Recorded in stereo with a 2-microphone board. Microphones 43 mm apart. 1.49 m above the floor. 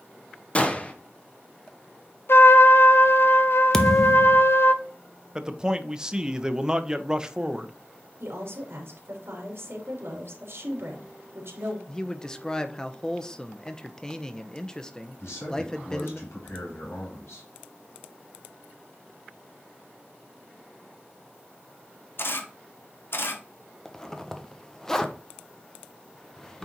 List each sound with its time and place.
0.6 s a gunshot: 30° left (ahead or behind), 0.9 m
2.3 s a trumpet: 65° left (ahead or behind), 0.7 m
3.7 s a thud: 10° left (ahead or behind), 0.8 m
5.3 s a man speaking: 15° right (ahead or behind), 0.8 m
8.2 s a woman speaking: 65° right (ahead or behind), 3 m
11.9 s a man speaking: 15° left (ahead or behind), 0.8 m
15.2 s a man speaking: 85° left, 3.5 m
22.2 s a camera shutter: 65° left (ahead or behind), 1.3 m
23.9 s a zipper: 15° left (ahead or behind), 0.9 m